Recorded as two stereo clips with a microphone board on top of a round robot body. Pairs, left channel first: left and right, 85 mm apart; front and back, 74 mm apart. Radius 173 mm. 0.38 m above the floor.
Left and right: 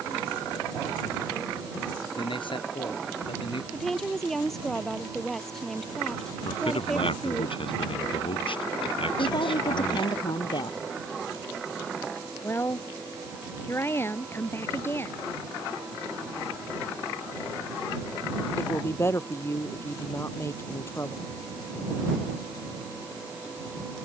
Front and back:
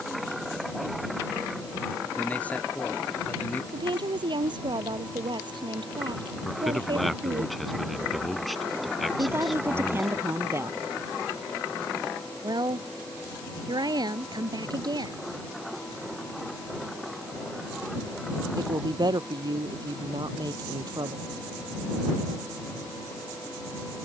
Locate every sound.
2.2 s a man speaking: 70° left
3.7 s a woman speaking: 175° left
6.5 s a man speaking: 90° left
9.2 s a woman speaking: 120° left
12.4 s a woman speaking: 150° left
18.6 s a woman speaking: 150° left